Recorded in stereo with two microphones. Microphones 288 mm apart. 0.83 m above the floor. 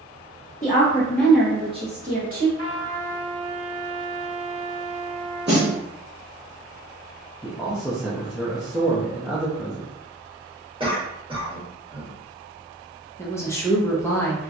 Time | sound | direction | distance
0.6 | a woman speaking | 30° left (ahead or behind) | 1.0 m
2.6 | a trumpet | 40° right (ahead or behind) | 1.7 m
5.5 | a snare drum | 35° right (ahead or behind) | 1.3 m
7.4 | a man speaking | 5° right (ahead or behind) | 0.7 m
10.8 | a cough | 15° right (ahead or behind) | 1.6 m
13.2 | a woman speaking | 10° left (ahead or behind) | 0.7 m